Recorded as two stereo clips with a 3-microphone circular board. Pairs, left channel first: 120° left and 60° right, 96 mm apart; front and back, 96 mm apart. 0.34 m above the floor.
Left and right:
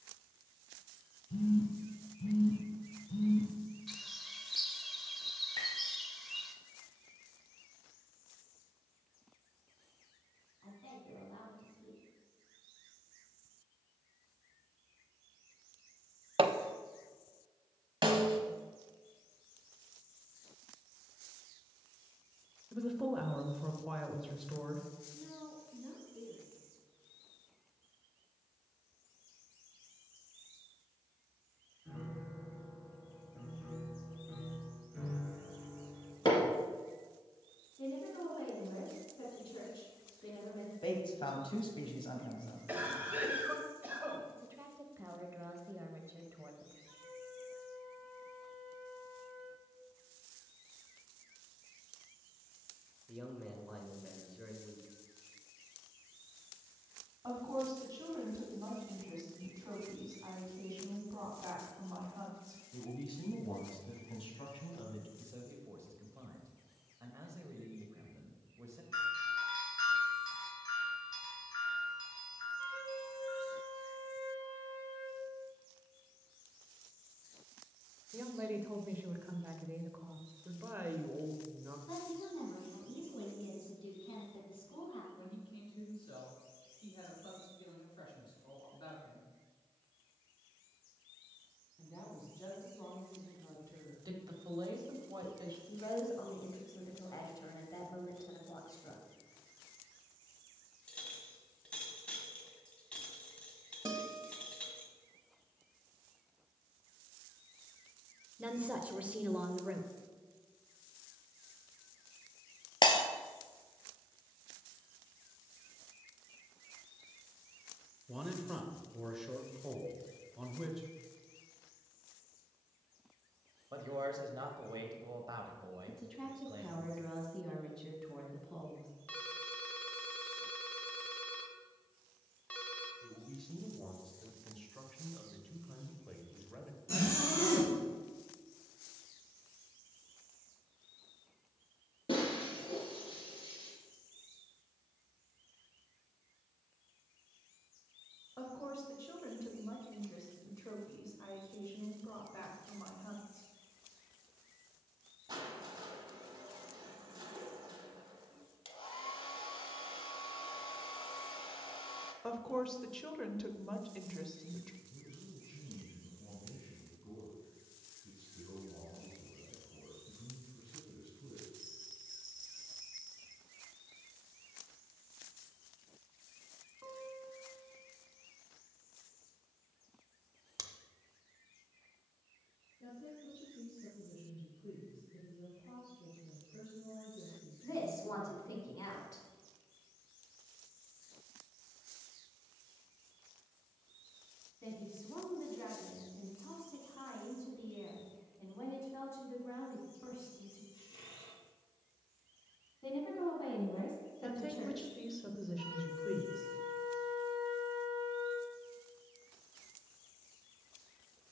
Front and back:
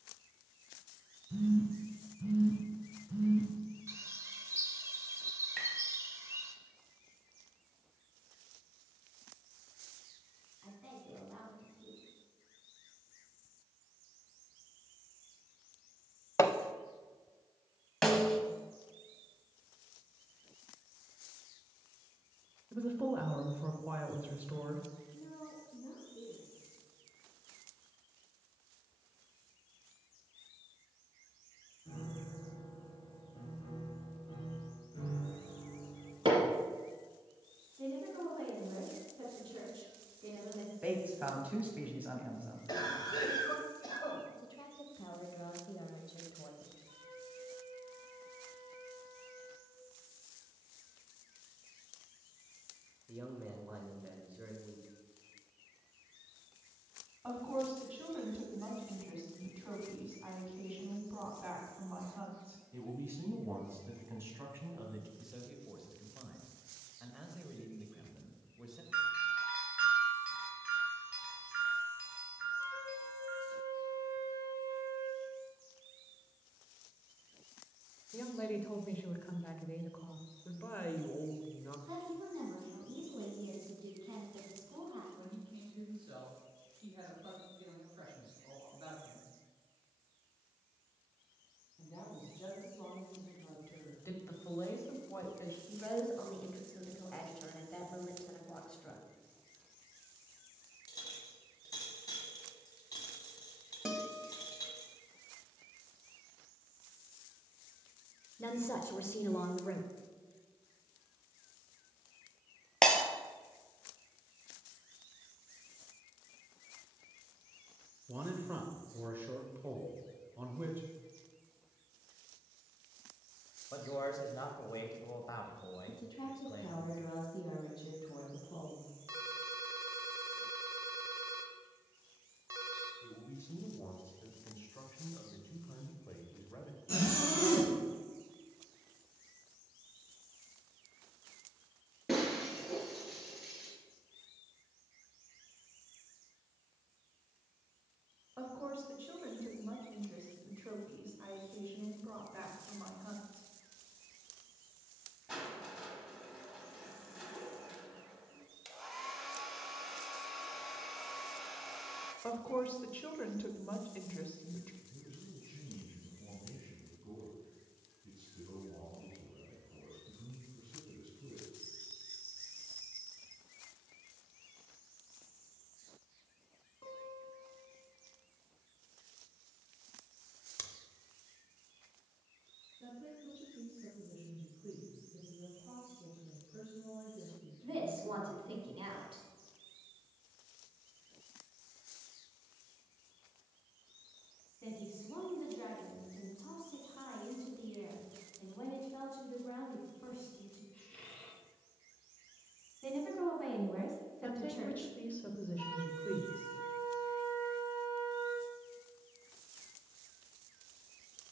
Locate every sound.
1.3 s a phone buzzing: 115° left, 2 m
3.9 s a bird: 150° right, 0.7 m
5.6 s tapping: 85° left, 2 m
10.6 s a woman speaking: 105° left, 3.5 m
16.4 s hammering: 60° right, 0.6 m
18.0 s a snare drum: 85° right, 1.1 m
22.7 s a woman speaking: 140° right, 0.9 m
25.1 s a woman speaking: 30° left, 3 m
31.9 s a piano: 30° left, 3 m
36.2 s hammering: 155° left, 2.5 m
37.8 s a woman speaking: 140° left, 4.5 m
40.8 s a man speaking: 110° left, 1.6 m
42.7 s a cough: 5° left, 1.7 m
44.3 s a woman speaking: 5° right, 1.3 m
46.9 s a flute: 155° left, 4 m
53.1 s a man speaking: 165° right, 1.2 m
57.2 s a woman speaking: 95° right, 2.5 m
62.7 s a man speaking: 120° left, 1.8 m
65.2 s a man speaking: 95° right, 1.4 m
68.9 s a doorbell: 110° left, 2 m
72.6 s a flute: 50° left, 2 m
78.1 s a woman speaking: 45° right, 0.9 m
80.5 s a woman speaking: 40° right, 1.0 m
81.9 s a woman speaking: 140° left, 3 m
85.2 s a man speaking: 145° left, 3.5 m
91.8 s a woman speaking: 60° left, 3.5 m
94.0 s a woman speaking: 50° right, 1.5 m
95.7 s a woman speaking: 80° left, 1.6 m
100.9 s a clink: 45° left, 1.8 m
103.8 s a guitar: 100° right, 1.4 m
108.4 s a woman speaking: 5° right, 0.9 m
112.8 s breaking glass: 85° left, 0.9 m
118.1 s a man speaking: 140° right, 1.1 m
119.8 s a cowbell: 65° left, 2.5 m
123.7 s a man speaking: 35° right, 1.3 m
125.9 s a woman speaking: 35° left, 2.5 m
129.1 s a ringtone: straight behind, 1.0 m
133.0 s a man speaking: 40° left, 1.4 m
136.9 s a zipper: 60° left, 2.5 m
142.1 s breaking glass: 90° left, 2.5 m
148.4 s a woman speaking: 135° left, 1.6 m
155.3 s crushing: 95° right, 1.8 m
158.7 s a hair dryer: 90° left, 0.7 m
162.2 s a woman speaking: 45° left, 0.8 m
164.8 s a man speaking: 160° left, 3 m
171.6 s a bell: 15° right, 1.8 m
176.8 s a guitar: 5° left, 1.7 m
180.6 s scissors: 45° right, 0.7 m
182.8 s a woman speaking: 110° left, 4 m
187.6 s a woman speaking: 165° left, 2.5 m
194.6 s a woman speaking: 60° left, 3 m
200.7 s a squeak: 75° left, 2 m
202.8 s a woman speaking: 90° left, 2.5 m
204.2 s a woman speaking: 30° left, 1.0 m
205.6 s a flute: 155° left, 4 m